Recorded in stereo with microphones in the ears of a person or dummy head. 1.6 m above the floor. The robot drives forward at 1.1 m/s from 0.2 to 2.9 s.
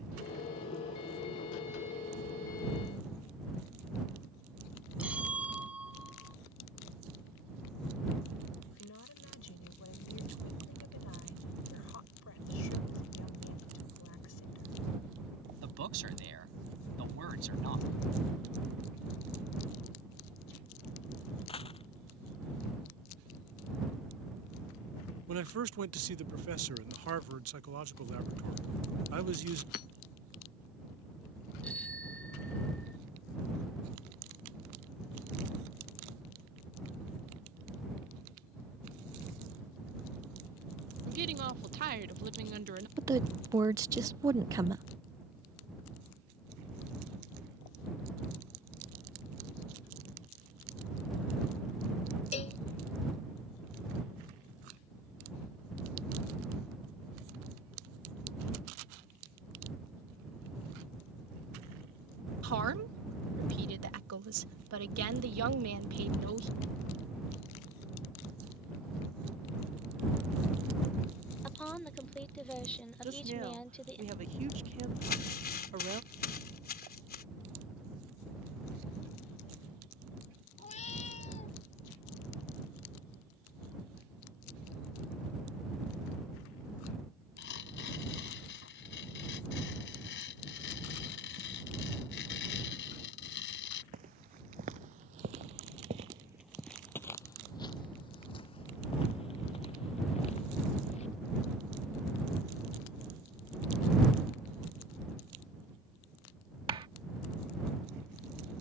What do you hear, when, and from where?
5.0 s a bell: 10° right (ahead or behind)
8.7 s a woman speaking: 70° left (ahead or behind)
15.6 s a man speaking: 75° right (ahead or behind)
21.5 s a dropped coin: 30° left (ahead or behind)
25.3 s a man speaking: 75° right (ahead or behind)
29.7 s hammering: 45° left (ahead or behind)
31.6 s a bicycle bell: 5° left (ahead or behind)
41.1 s a woman speaking: 50° right (ahead or behind)
43.0 s a woman speaking: 15° right (ahead or behind)
52.3 s a cowbell: 35° left (ahead or behind)
62.4 s a woman speaking: 90° right
71.4 s a woman speaking: 5° left (ahead or behind)
73.0 s a woman speaking: 40° right (ahead or behind)
75.0 s crumpling: 50° left (ahead or behind)
80.6 s a cat meowing: 35° left (ahead or behind)
87.4 s tearing paper: 60° left (ahead or behind)
93.9 s footsteps: 40° right (ahead or behind); by 101.1 s 35° left (ahead or behind)
106.7 s a clap: 25° right (ahead or behind)